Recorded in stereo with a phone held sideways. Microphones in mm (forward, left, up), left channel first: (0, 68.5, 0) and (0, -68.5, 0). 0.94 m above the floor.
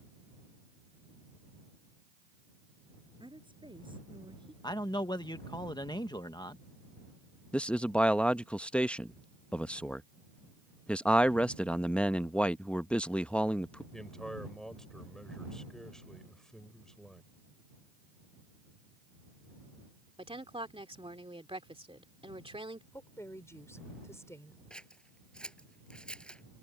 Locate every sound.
3.2 s a woman speaking: 35° right (ahead or behind)
4.6 s a man speaking: 30° left (ahead or behind)
7.5 s a man speaking: 10° left (ahead or behind)
13.9 s a man speaking: 5° left (ahead or behind)
20.2 s a woman speaking: 40° right (ahead or behind)
22.9 s a woman speaking: 20° left (ahead or behind)
24.7 s scissors: 5° left (ahead or behind)